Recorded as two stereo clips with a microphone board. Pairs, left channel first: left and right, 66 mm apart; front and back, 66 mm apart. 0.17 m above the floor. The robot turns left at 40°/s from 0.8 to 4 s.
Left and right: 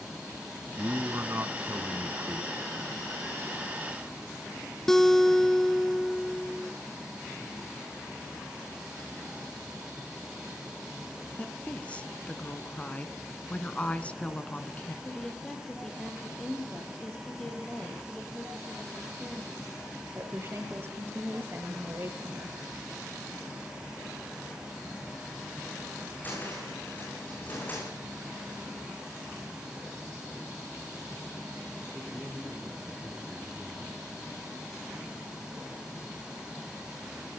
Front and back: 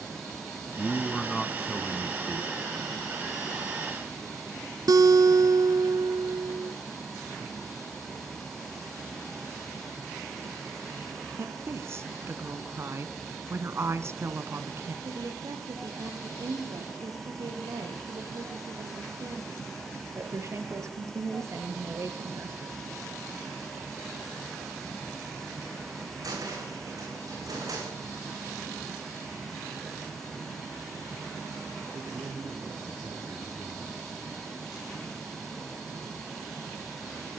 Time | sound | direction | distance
0.8 | a man speaking | 55° right | 1.4 m
4.9 | a guitar | 175° left | 0.9 m
11.4 | a woman speaking | 155° left | 1.5 m
15.1 | a woman speaking | 170° left | 4 m
20.1 | a woman speaking | 140° right | 3.5 m
26.2 | a cupboard door | 155° left | 7 m
31.9 | a man speaking | 165° right | 4 m